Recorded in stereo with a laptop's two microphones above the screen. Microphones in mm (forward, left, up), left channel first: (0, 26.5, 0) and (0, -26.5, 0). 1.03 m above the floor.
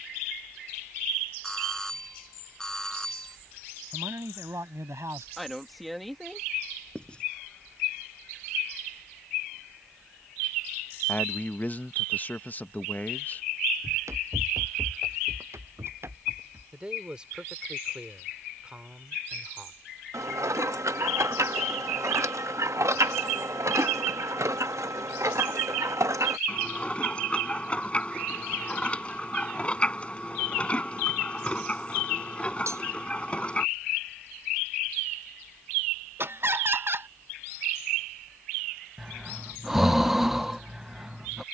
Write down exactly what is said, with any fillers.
From underneath a rock near the house. I don't see anything. Had we risen to the surface of the waves? The day was perfectly clear, calm and hot.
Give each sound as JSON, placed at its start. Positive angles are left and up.
{"t": 1.4, "sound": "a doorbell", "side_deg": 10}
{"t": 3.9, "sound": "a man speaking", "side_deg": -65}
{"t": 5.4, "sound": "a woman speaking", "side_deg": 0}
{"t": 7.0, "sound": "writing", "side_deg": 20}
{"t": 11.1, "sound": "a man speaking", "side_deg": 35}
{"t": 13.8, "sound": "running footsteps", "side_deg": -70}
{"t": 16.7, "sound": "a man speaking", "side_deg": -15}
{"t": 20.1, "sound": "dishes clattering", "side_deg": -80}
{"t": 26.5, "sound": "dishes clattering", "side_deg": 20}
{"t": 32.7, "sound": "a cowbell", "side_deg": -75}
{"t": 36.2, "sound": "laughter", "side_deg": -50}
{"t": 39.0, "sound": "breathing", "side_deg": -5}